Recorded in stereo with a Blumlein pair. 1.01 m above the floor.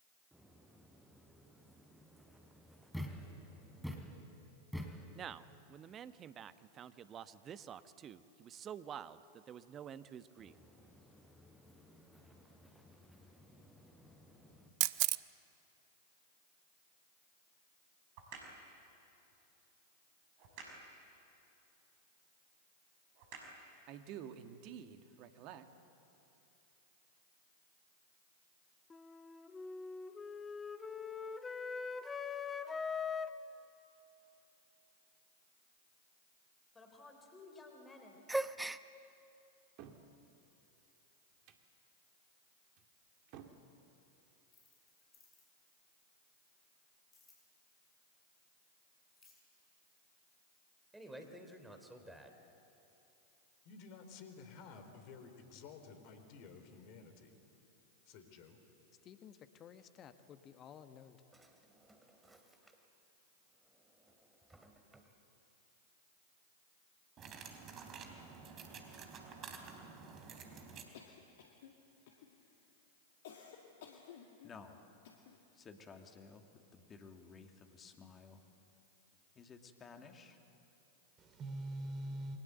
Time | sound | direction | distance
0.3 | footsteps | 5° right | 3.5 m
2.9 | a thud | straight ahead | 3.5 m
5.2 | a man speaking | 25° right | 1.0 m
10.4 | footsteps | straight ahead | 4.5 m
14.8 | a camera shutter | 45° right | 0.5 m
18.2 | a crack | 45° right | 6 m
23.9 | a man speaking | 40° right | 1.8 m
28.9 | a flute | 15° left | 1.2 m
36.8 | a woman speaking | 15° left | 4 m
38.3 | a gasp | 5° right | 0.7 m
39.8 | a cupboard door | 45° right | 2 m
44.5 | keys jangling | 20° left | 8 m
50.9 | a man speaking | 5° right | 3.5 m
53.6 | a man speaking | 45° left | 3.5 m
58.9 | a man speaking | 30° left | 1.4 m
61.3 | a drawer | 10° right | 2.5 m
67.2 | cutlery clinking | 30° right | 3.5 m
70.9 | a cough | 55° left | 2 m
74.4 | a man speaking | 20° left | 2.5 m
81.2 | a phone buzzing | 25° right | 3 m